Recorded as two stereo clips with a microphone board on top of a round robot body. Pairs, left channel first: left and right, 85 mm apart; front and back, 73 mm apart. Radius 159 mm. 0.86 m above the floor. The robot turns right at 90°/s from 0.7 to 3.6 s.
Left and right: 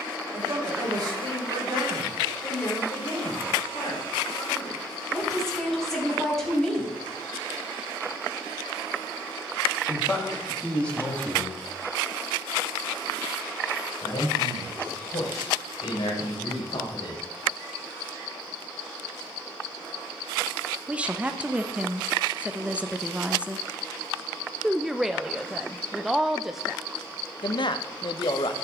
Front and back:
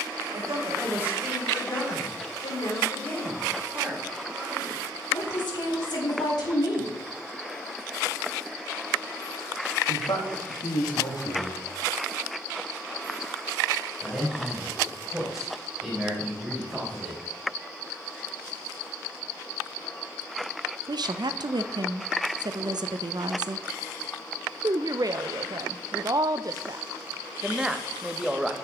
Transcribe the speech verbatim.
I thought I was still together. And there again. What does fail signify to me? In fact, he is more you. I don't think, of course, the Americans really thought of it. We shall have to whip him, said Elizabeth Eliza. To Euralia, then, with all dispatch. The map may be all right.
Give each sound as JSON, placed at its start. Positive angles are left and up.
{"t": 0.3, "sound": "a man speaking", "azimuth_deg": -145, "distance_m": 5.5}
{"t": 5.1, "sound": "a woman speaking", "azimuth_deg": 5, "distance_m": 4.0}
{"t": 9.9, "sound": "a man speaking", "azimuth_deg": 15, "distance_m": 2.5}
{"t": 14.0, "sound": "a man speaking", "azimuth_deg": 100, "distance_m": 4.5}
{"t": 20.9, "sound": "a woman speaking", "azimuth_deg": -165, "distance_m": 0.7}
{"t": 24.6, "sound": "a woman speaking", "azimuth_deg": -175, "distance_m": 0.6}
{"t": 27.4, "sound": "a man speaking", "azimuth_deg": 100, "distance_m": 1.1}